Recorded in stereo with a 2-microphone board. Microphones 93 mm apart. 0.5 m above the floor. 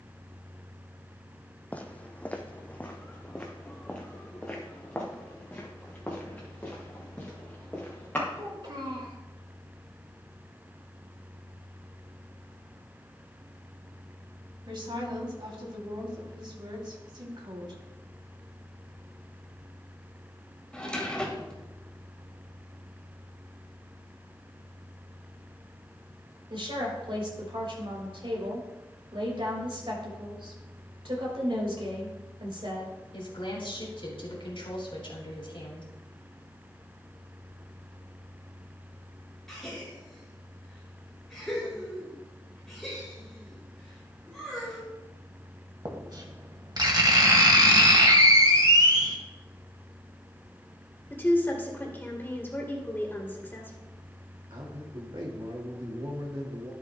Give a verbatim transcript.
Her silence after the warmth of his words seemed cold. The sheriff placed the parchment on the table, laid down his spectacles, took up the nosegay, and said, his glance shifted to the control switch under his hand. The two subsequent campaigns were equally unsuccessful. I think we made one will be warmer than the one.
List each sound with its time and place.
1.7 s footsteps: 15° left (ahead or behind), 0.9 m
8.3 s a child speaking: 55° right (ahead or behind), 4 m
14.7 s a woman speaking: 60° right (ahead or behind), 2.5 m
20.7 s a drawer: 10° left (ahead or behind), 1.6 m
26.5 s a woman speaking: 65° right (ahead or behind), 2.5 m
33.1 s a woman speaking: 65° left (ahead or behind), 3 m
39.5 s a gasp: 5° left (ahead or behind), 4.5 m
45.9 s writing: 45° right (ahead or behind), 1.4 m
51.1 s a woman speaking: 25° left (ahead or behind), 2.0 m
54.5 s a man speaking: 50° right (ahead or behind), 1.7 m